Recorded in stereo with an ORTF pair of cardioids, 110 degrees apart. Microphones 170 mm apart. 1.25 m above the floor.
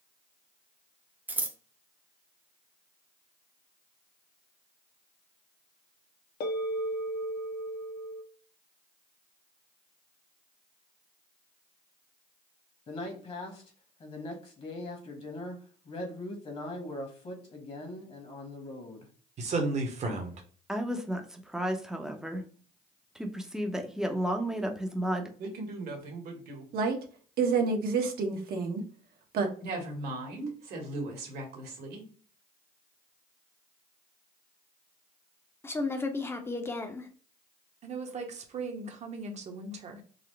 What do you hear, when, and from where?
1.3 s scissors: 10° right, 0.5 m
6.4 s a bell: 70° left, 1.1 m
12.9 s a man speaking: 40° left, 1.4 m
19.4 s a man speaking: 45° right, 1.1 m
20.7 s a woman speaking: 5° right, 0.7 m
25.4 s a man speaking: 60° right, 1.4 m
26.7 s a woman speaking: 65° right, 1.1 m
29.6 s a woman speaking: 70° right, 1.8 m
35.6 s a woman speaking: 15° left, 0.8 m
37.8 s a woman speaking: 45° right, 1.0 m